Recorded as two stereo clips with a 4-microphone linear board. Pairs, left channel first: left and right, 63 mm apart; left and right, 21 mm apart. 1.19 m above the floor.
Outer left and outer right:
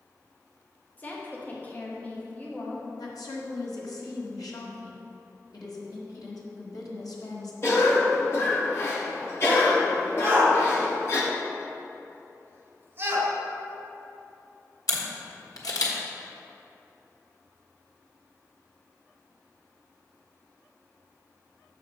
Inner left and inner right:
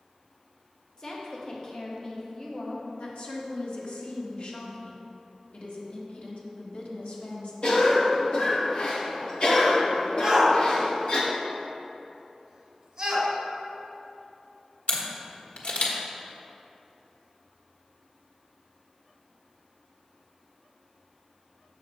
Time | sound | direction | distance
1.0 | a woman speaking | 25° left (ahead or behind) | 1.1 m
3.0 | a woman speaking | 80° left | 1.6 m
7.6 | a cough | 40° left (ahead or behind) | 2.5 m
10.2 | a shout | 35° right (ahead or behind) | 1.5 m
14.9 | a camera shutter | 75° left (ahead or behind) | 1.3 m